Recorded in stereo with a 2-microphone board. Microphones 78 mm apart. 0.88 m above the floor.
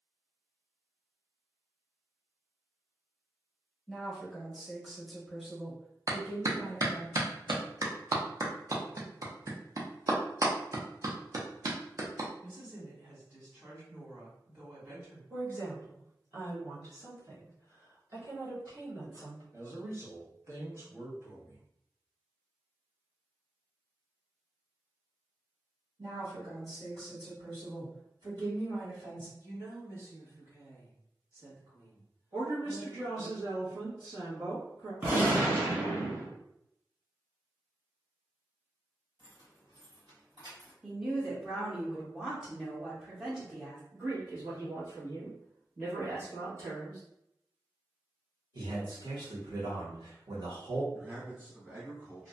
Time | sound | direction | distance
3.9 | a woman speaking | 5° left (ahead or behind) | 0.8 m
6.1 | a clap | 45° right (ahead or behind) | 0.5 m
12.4 | a woman speaking | 35° right (ahead or behind) | 1.8 m
15.3 | a woman speaking | 40° right (ahead or behind) | 1.1 m
19.5 | a man speaking | 40° right (ahead or behind) | 0.9 m
26.0 | a woman speaking | 75° right (ahead or behind) | 1.7 m
29.4 | a woman speaking | 35° right (ahead or behind) | 1.1 m
32.3 | a woman speaking | 50° right (ahead or behind) | 1.0 m
35.0 | a gunshot | 30° right (ahead or behind) | 1.9 m
39.2 | keys jangling | 70° right (ahead or behind) | 1.5 m
40.8 | a woman speaking | 10° right (ahead or behind) | 0.8 m
43.9 | a man speaking | 35° right (ahead or behind) | 1.2 m
48.5 | a man speaking | 65° right (ahead or behind) | 1.0 m
50.9 | a man speaking | 20° right (ahead or behind) | 1.2 m